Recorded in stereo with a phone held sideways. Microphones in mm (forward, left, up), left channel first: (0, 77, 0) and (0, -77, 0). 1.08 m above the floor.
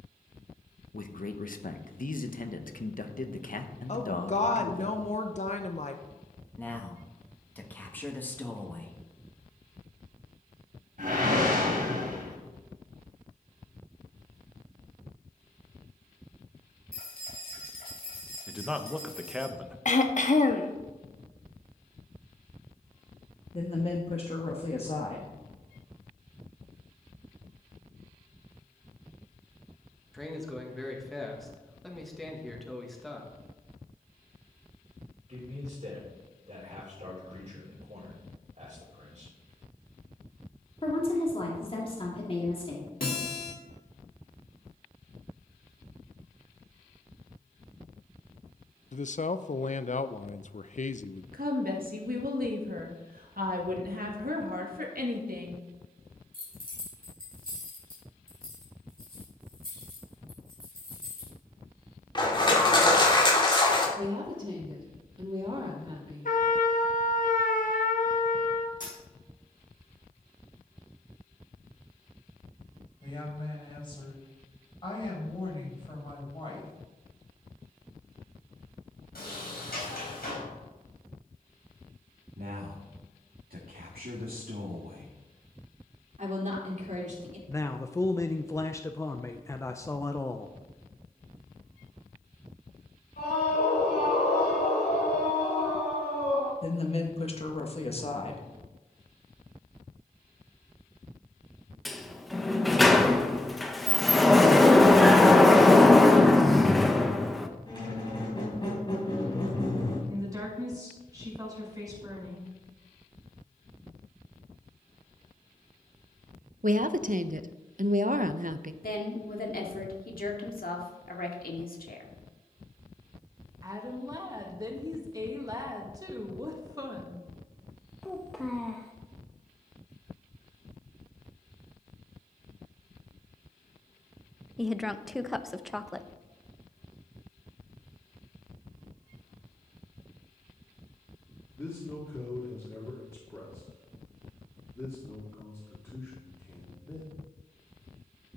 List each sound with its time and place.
0.9 s a man speaking: 65° left (ahead or behind), 1.0 m
3.9 s a woman speaking: 50° left (ahead or behind), 0.8 m
6.6 s a man speaking: 10° left (ahead or behind), 1.5 m
11.0 s a whoosh: 65° right (ahead or behind), 3 m
16.9 s keys jangling: 80° left, 4.5 m
18.5 s a man speaking: 5° right (ahead or behind), 0.9 m
19.9 s throat clearing: 55° left (ahead or behind), 1.0 m
23.5 s a woman speaking: 40° left (ahead or behind), 1.2 m
30.1 s a man speaking: centre (ahead or behind), 1.6 m
35.3 s a man speaking: 45° right (ahead or behind), 3.5 m
40.8 s a woman speaking: 35° left (ahead or behind), 2 m
43.0 s a guitar: 75° left (ahead or behind), 3 m
48.9 s a man speaking: 55° left (ahead or behind), 0.5 m
51.3 s a woman speaking: 70° right (ahead or behind), 1.6 m
56.3 s keys jangling: 75° left (ahead or behind), 5.5 m
62.1 s crushing: 30° left (ahead or behind), 2 m
64.0 s a woman speaking: 35° right (ahead or behind), 2.0 m
66.2 s a trumpet: 60° left (ahead or behind), 1.1 m
68.8 s a dropped coin: 60° left (ahead or behind), 5 m
73.0 s a woman speaking: 35° left (ahead or behind), 5.5 m
79.2 s a sliding door: 85° left, 4 m
82.3 s a man speaking: 80° right, 1.9 m
86.2 s a woman speaking: 50° right (ahead or behind), 3.5 m
87.5 s a man speaking: 20° left (ahead or behind), 0.6 m
93.2 s a scream: 85° left, 5.5 m
96.6 s a woman speaking: 40° left (ahead or behind), 1.8 m
101.8 s a sliding door: centre (ahead or behind), 0.9 m
107.7 s a squeak: 30° left (ahead or behind), 4.5 m
110.1 s a woman speaking: 25° right (ahead or behind), 5.5 m
116.6 s a woman speaking: 60° right (ahead or behind), 0.6 m
118.8 s a woman speaking: 70° left (ahead or behind), 2 m
123.6 s a woman speaking: 25° right (ahead or behind), 1.7 m
128.0 s a child speaking: centre (ahead or behind), 0.9 m
134.6 s a woman speaking: centre (ahead or behind), 0.7 m
141.6 s a man speaking: 15° left (ahead or behind), 2.5 m